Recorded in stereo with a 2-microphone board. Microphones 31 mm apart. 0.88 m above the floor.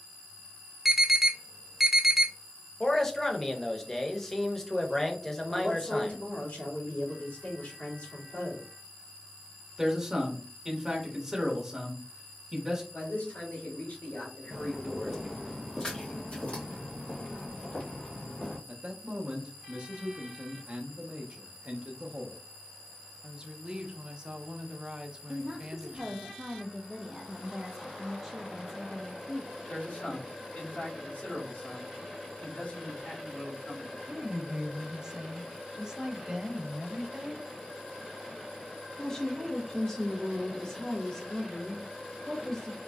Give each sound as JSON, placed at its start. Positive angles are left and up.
{"t": 0.8, "sound": "an alarm", "side_deg": -5, "distance_m": 0.6}
{"t": 2.8, "sound": "a man speaking", "side_deg": 10, "distance_m": 0.7}
{"t": 5.5, "sound": "a woman speaking", "side_deg": 70, "distance_m": 2.5}
{"t": 9.8, "sound": "a man speaking", "side_deg": -10, "distance_m": 1.3}
{"t": 12.9, "sound": "a man speaking", "side_deg": 75, "distance_m": 2.0}
{"t": 14.5, "sound": "footsteps", "side_deg": 0, "distance_m": 1.8}
{"t": 18.7, "sound": "a man speaking", "side_deg": -35, "distance_m": 0.5}
{"t": 23.2, "sound": "a woman speaking", "side_deg": -30, "distance_m": 0.7}
{"t": 25.3, "sound": "a woman speaking", "side_deg": -10, "distance_m": 0.6}
{"t": 29.7, "sound": "a man speaking", "side_deg": 75, "distance_m": 2.0}
{"t": 34.1, "sound": "a woman speaking", "side_deg": -25, "distance_m": 0.8}
{"t": 39.0, "sound": "a woman speaking", "side_deg": 25, "distance_m": 1.1}